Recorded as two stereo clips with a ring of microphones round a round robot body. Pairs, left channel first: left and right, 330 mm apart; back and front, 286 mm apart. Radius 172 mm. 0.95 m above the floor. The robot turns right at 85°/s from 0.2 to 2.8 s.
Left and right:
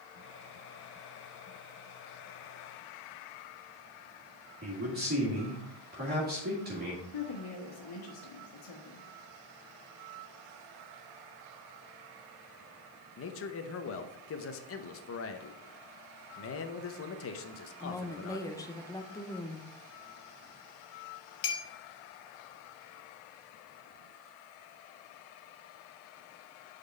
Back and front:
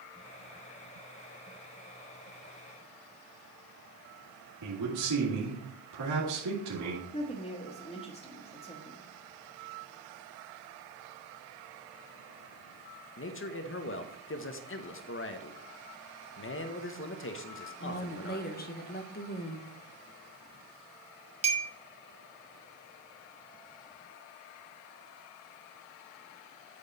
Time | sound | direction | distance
4.6 | a man speaking | 30° right | 2.0 m
7.1 | a woman speaking | 110° left | 1.5 m
13.2 | a man speaking | 135° left | 0.8 m
17.8 | a woman speaking | 165° left | 0.8 m
21.4 | a clink | 70° left | 1.2 m